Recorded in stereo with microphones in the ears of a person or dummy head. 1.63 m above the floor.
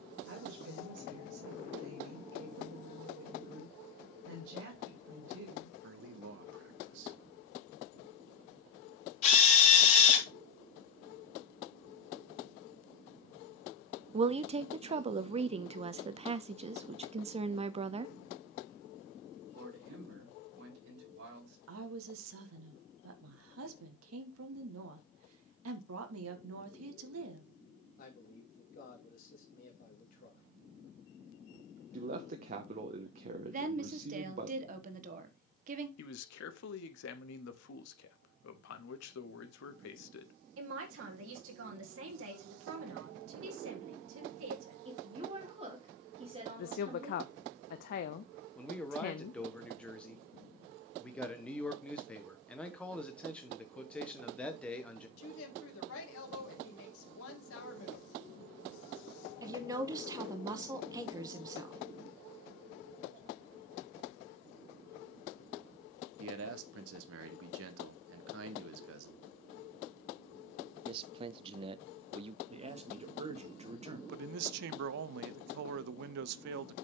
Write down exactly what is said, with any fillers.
I was really seriously dating a woman group, and Jackie would do early law practice. Will you take the trouble of reading to us the passages which concern my brother? Lord Ember went into wild... I was a southerner, but my husband came from the north and brought me up north here to live. I believed that God would assist me if I would try. You left the capital in a carriage. Then Missus Dale did open the door, giving... He was carefully examining the fool's cap, upon which the words were pasted. In my time, they used to go on the same day to the promenade, to the assembly, to the theatre. If you won't cook, he said on the Silver Cup, a tale. When we arrived ten. At Dover, New Jersey, we got a New York newspaper, and I called his attention to the quotation of that day on... Shoot him through the right elbow if he makes one sour move. Have you noticed how the muscle anchors himself? He had asked Princess Mary to be gentle and kind to his cousin. Yes, Plantagenet, will you... He asked me to urge him to return. But in this chamber only, the color of the windows failed to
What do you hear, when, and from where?
0.3 s a woman speaking: 70° right (ahead or behind), 3 m
5.8 s a man speaking: 65° right (ahead or behind), 1.2 m
9.2 s a drill: 40° left (ahead or behind), 2.5 m
14.1 s a woman speaking: 35° right (ahead or behind), 0.5 m
19.5 s a man speaking: 70° right (ahead or behind), 4 m
21.7 s a woman speaking: 85° right, 1.5 m
28.0 s a man speaking: 55° left (ahead or behind), 2.5 m
31.9 s a man speaking: 40° right (ahead or behind), 1.0 m
33.5 s a woman speaking: 40° right (ahead or behind), 1.3 m
36.0 s a man speaking: 65° left (ahead or behind), 1.0 m
40.6 s a man speaking: 75° right (ahead or behind), 1.9 m
44.9 s a woman speaking: 30° right (ahead or behind), 3.5 m
46.6 s a woman speaking: 50° left (ahead or behind), 0.5 m
48.5 s a man speaking: 5° left (ahead or behind), 0.8 m
55.2 s a woman speaking: 90° left, 2.5 m
59.4 s a woman speaking: 20° right (ahead or behind), 1.2 m
66.2 s a man speaking: 80° right, 0.9 m
70.8 s a man speaking: 30° right (ahead or behind), 0.5 m
72.5 s a man speaking: 35° right (ahead or behind), 1.1 m
74.1 s a man speaking: 60° right (ahead or behind), 0.5 m